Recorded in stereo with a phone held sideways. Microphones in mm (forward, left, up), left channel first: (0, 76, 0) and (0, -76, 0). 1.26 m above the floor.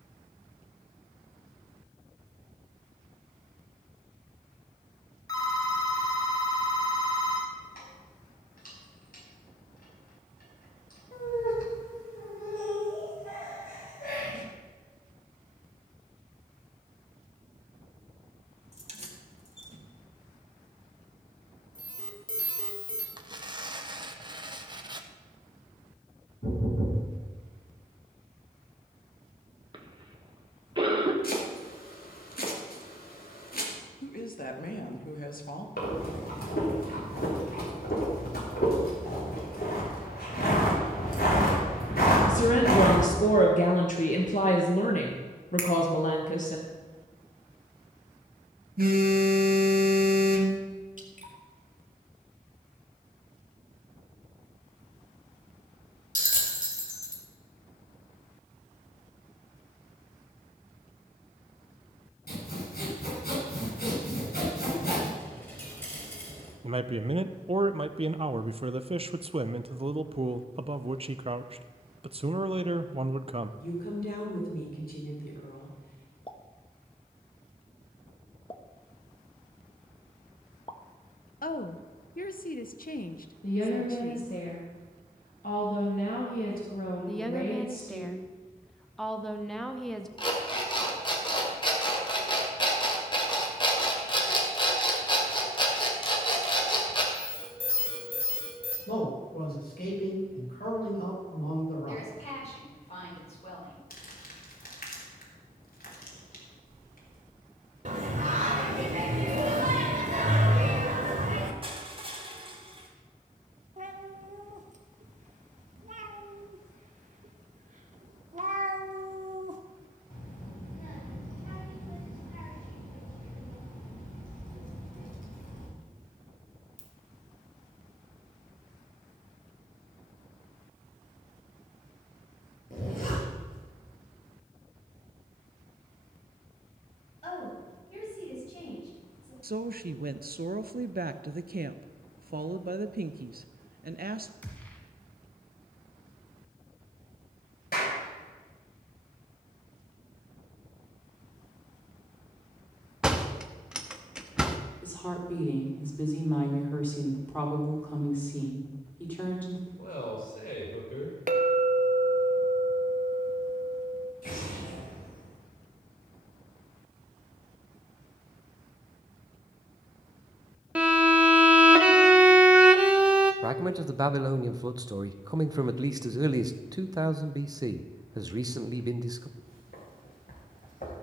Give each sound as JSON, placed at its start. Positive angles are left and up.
{"t": 5.3, "sound": "a phone ringing", "side_deg": 25, "distance_m": 2.0}
{"t": 7.8, "sound": "keys jangling", "side_deg": 70, "distance_m": 5.0}
{"t": 11.1, "sound": "laughter", "side_deg": 60, "distance_m": 6.0}
{"t": 14.0, "sound": "whispering", "side_deg": 85, "distance_m": 4.5}
{"t": 18.7, "sound": "keys jangling", "side_deg": -45, "distance_m": 1.8}
{"t": 21.8, "sound": "an alarm", "side_deg": 60, "distance_m": 1.7}
{"t": 23.2, "sound": "tearing paper", "side_deg": -30, "distance_m": 0.9}
{"t": 26.4, "sound": "knocking", "side_deg": 75, "distance_m": 7.0}
{"t": 29.7, "sound": "a cough", "side_deg": -30, "distance_m": 1.7}
{"t": 31.2, "sound": "chopping", "side_deg": 75, "distance_m": 2.0}
{"t": 34.0, "sound": "a woman speaking", "side_deg": 65, "distance_m": 1.6}
{"t": 35.8, "sound": "breathing", "side_deg": 85, "distance_m": 3.5}
{"t": 42.3, "sound": "a woman speaking", "side_deg": 55, "distance_m": 1.4}
{"t": 45.6, "sound": "a finger snap", "side_deg": 10, "distance_m": 1.8}
{"t": 48.8, "sound": "a phone buzzing", "side_deg": -75, "distance_m": 2.0}
{"t": 51.0, "sound": "dripping", "side_deg": -60, "distance_m": 2.0}
{"t": 56.1, "sound": "a bell", "side_deg": 60, "distance_m": 2.5}
{"t": 62.3, "sound": "sawing", "side_deg": 90, "distance_m": 6.0}
{"t": 65.2, "sound": "a dropped coin", "side_deg": 15, "distance_m": 3.5}
{"t": 66.6, "sound": "a man speaking", "side_deg": -40, "distance_m": 0.5}
{"t": 73.6, "sound": "a woman speaking", "side_deg": 75, "distance_m": 3.5}
{"t": 76.3, "sound": "a pop", "side_deg": 35, "distance_m": 0.9}
{"t": 81.4, "sound": "a woman speaking", "side_deg": 70, "distance_m": 0.7}
{"t": 83.4, "sound": "a woman speaking", "side_deg": 70, "distance_m": 2.0}
{"t": 87.1, "sound": "a woman speaking", "side_deg": 0, "distance_m": 0.8}
{"t": 90.2, "sound": "an alarm clock", "side_deg": 30, "distance_m": 2.5}
{"t": 97.1, "sound": "an alarm", "side_deg": 40, "distance_m": 4.0}
{"t": 98.9, "sound": "a man speaking", "side_deg": 75, "distance_m": 6.0}
{"t": 101.9, "sound": "a woman speaking", "side_deg": 45, "distance_m": 5.5}
{"t": 103.9, "sound": "crumpling", "side_deg": 75, "distance_m": 3.0}
{"t": 107.8, "sound": "singing", "side_deg": -55, "distance_m": 1.7}
{"t": 111.6, "sound": "crushing", "side_deg": -35, "distance_m": 2.5}
{"t": 113.8, "sound": "a cat meowing", "side_deg": -55, "distance_m": 1.3}
{"t": 120.1, "sound": "a child speaking", "side_deg": 60, "distance_m": 5.0}
{"t": 126.8, "sound": "a ringtone", "side_deg": 45, "distance_m": 3.0}
{"t": 132.7, "sound": "a zipper", "side_deg": 60, "distance_m": 4.5}
{"t": 137.2, "sound": "a woman speaking", "side_deg": 45, "distance_m": 6.5}
{"t": 139.4, "sound": "a woman speaking", "side_deg": -75, "distance_m": 0.6}
{"t": 144.4, "sound": "a gunshot", "side_deg": 10, "distance_m": 1.6}
{"t": 147.7, "sound": "a clap", "side_deg": 80, "distance_m": 4.5}
{"t": 153.0, "sound": "a door slam", "side_deg": -5, "distance_m": 1.0}
{"t": 154.8, "sound": "a woman speaking", "side_deg": 10, "distance_m": 3.0}
{"t": 159.8, "sound": "a man speaking", "side_deg": 70, "distance_m": 3.5}
{"t": 161.3, "sound": "a clink", "side_deg": -60, "distance_m": 1.1}
{"t": 164.2, "sound": "an explosion", "side_deg": 65, "distance_m": 3.0}
{"t": 170.8, "sound": "a violin", "side_deg": -10, "distance_m": 0.8}
{"t": 173.4, "sound": "a man speaking", "side_deg": -25, "distance_m": 0.7}
{"t": 179.4, "sound": "footsteps", "side_deg": 70, "distance_m": 3.5}